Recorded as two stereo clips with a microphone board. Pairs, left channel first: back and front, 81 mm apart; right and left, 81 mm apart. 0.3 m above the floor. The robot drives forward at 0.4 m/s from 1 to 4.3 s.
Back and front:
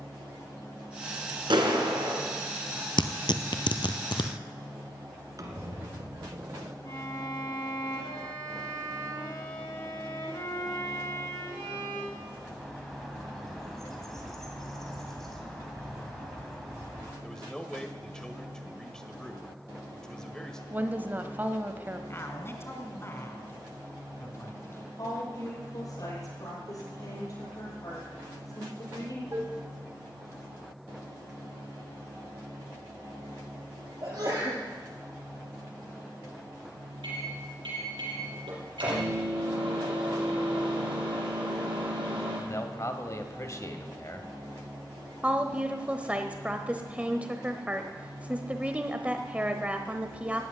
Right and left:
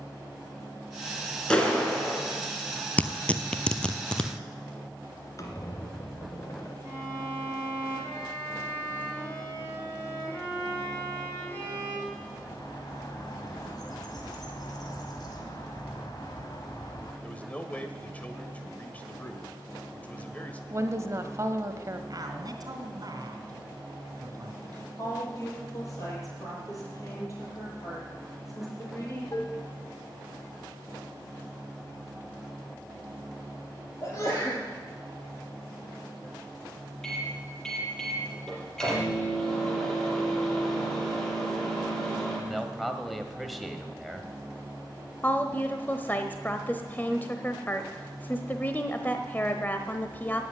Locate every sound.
1.5 s a clap: 10° right, 2.5 m
3.0 s tearing paper: 160° right, 0.8 m; by 4.3 s 170° right, 1.3 m
5.4 s a squeak: 45° right, 2 m
6.8 s a violin: 155° right, 7.5 m
12.1 s a bird: 95° right, 2.5 m
17.2 s a man speaking: 115° right, 1.5 m
20.7 s a woman speaking: 55° left, 1.3 m
22.1 s a man speaking: 125° left, 2.5 m
25.0 s a woman speaking: 140° right, 9.5 m
29.3 s dishes clattering: 45° right, 1.4 m
34.0 s a sneeze: 35° right, 7.5 m
37.0 s a microwave: 5° right, 5.5 m
42.5 s a man speaking: straight behind, 1.6 m
45.2 s a woman speaking: 55° right, 1.0 m